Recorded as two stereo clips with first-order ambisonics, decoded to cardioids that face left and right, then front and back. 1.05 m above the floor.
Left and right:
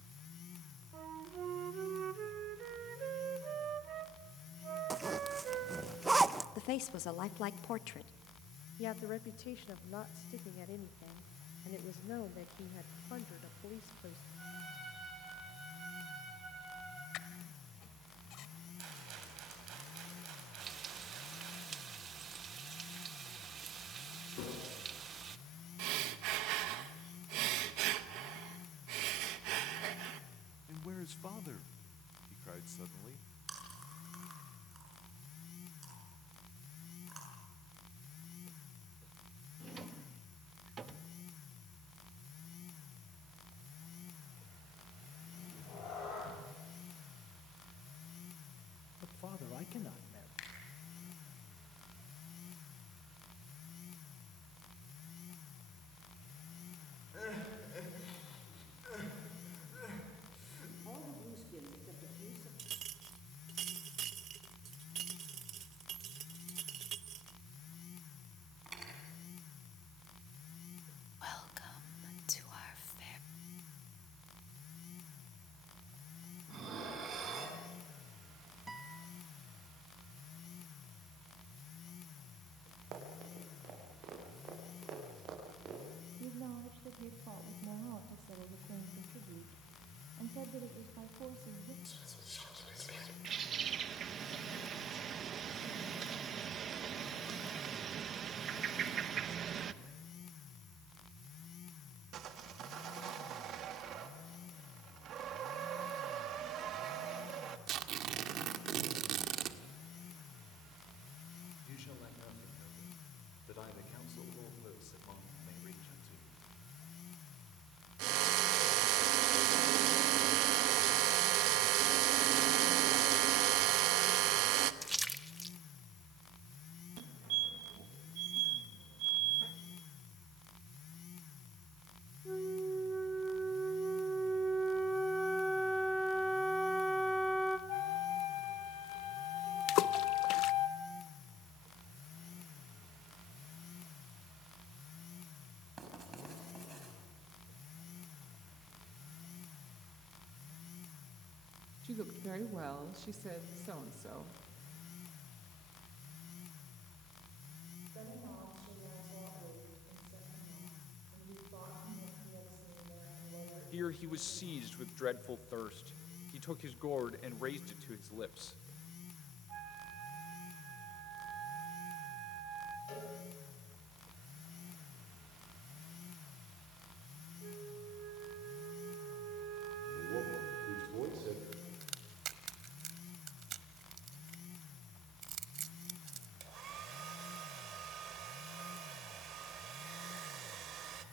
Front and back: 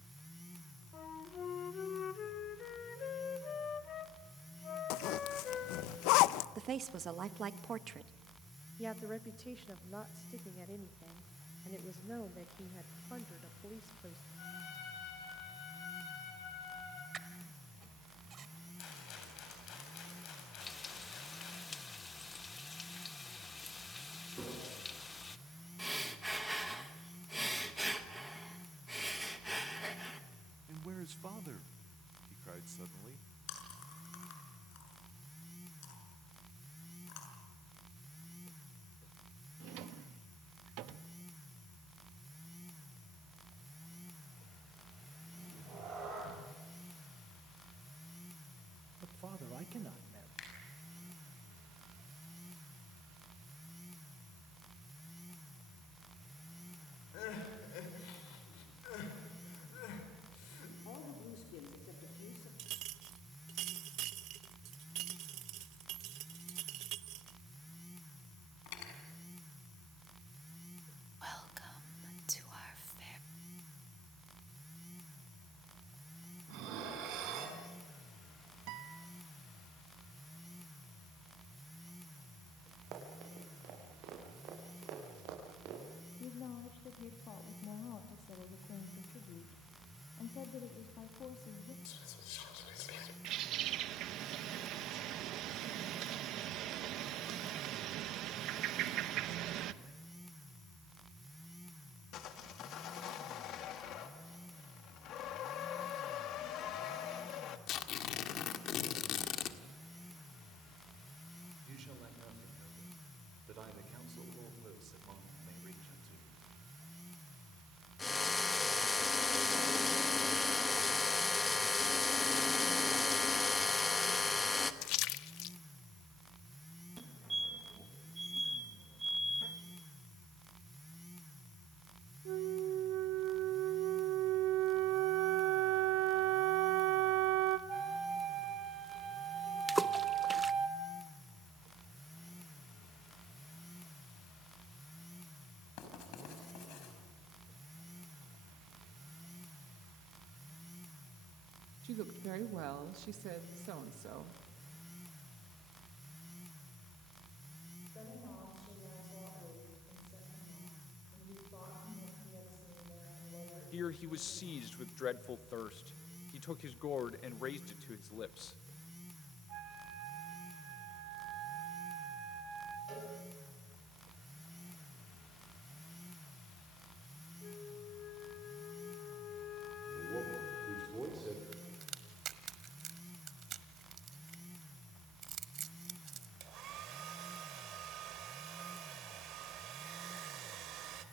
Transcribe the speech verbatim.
The face was a lifelike portrait. He had the reputation of not sticking at anything, and it was known that he had plundered a police post. And where is Father? He cried suddenly. Father, I cannot marry. All the blueskins except a few. Welcome to our fair. That he had fought with Marat to settle the claim for tribute, and said that it was by force of victory. You shall let nothing know that I, the council of all close upon may reach unto you. She looked very well. She said so-and-so. Here he was seized with dreadful thirst. He took his gourd and raised it to his lips.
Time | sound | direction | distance
0.9 | a flute | 50° right | 1.2 m
4.9 | a zipper | 10° right | 0.6 m
6.5 | a woman speaking | 120° left | 0.9 m
8.8 | a woman speaking | 95° left | 1.0 m
14.3 | a trumpet | 10° right | 8.5 m
17.1 | a squeak | 125° left | 1.4 m
18.8 | a rattle | 45° right | 8 m
20.6 | frying | 65° right | 0.8 m
24.4 | tapping | 100° left | 3 m
25.8 | breathing | 90° right | 1.4 m
30.7 | a man speaking | 135° left | 0.6 m
33.5 | chewing | 15° right | 6.5 m
39.6 | a drawer | 155° right | 0.7 m
45.4 | a cat meowing | 130° left | 9.5 m
49.0 | a man speaking | 125° left | 1.3 m
50.4 | a finger snap | 55° left | 6 m
57.1 | crying | 15° left | 5 m
60.9 | a woman speaking | 10° right | 3 m
62.6 | a clink | 145° right | 0.5 m
68.7 | cutlery clinking | 10° right | 6 m
71.2 | whispering | 100° left | 0.8 m
76.5 | dishes clattering | 150° right | 6 m
78.7 | a guitar | 170° right | 1.7 m
82.9 | running footsteps | 135° right | 7 m
86.2 | a woman speaking | 50° right | 1.7 m
91.8 | whispering | 10° left | 4 m
93.2 | a bird | 145° right | 1.1 m
102.1 | sawing | 40° right | 1.8 m
107.7 | tearing paper | 45° right | 1.7 m
111.7 | a man speaking | 125° left | 3.5 m
118.0 | a drill | 75° right | 1.3 m
124.8 | a splash | straight ahead | 0.6 m
127.0 | a fire alarm | 100° right | 2.5 m
132.2 | a flute | straight behind | 2.5 m
137.7 | a flute | 110° left | 3 m
139.7 | a splash | 100° left | 0.5 m
145.8 | writing | 20° right | 6 m
151.8 | a woman speaking | 160° right | 1.6 m
157.9 | a woman speaking | 70° right | 5.5 m
163.7 | a man speaking | 45° left | 0.7 m
169.5 | a flute | 140° right | 8 m
172.9 | a cowbell | 110° left | 9.5 m
177.4 | a flute | 60° right | 2.5 m
179.9 | a man speaking | 100° right | 3.5 m
181.5 | a crack | 135° right | 1.3 m
186.4 | a hair dryer | 140° right | 2 m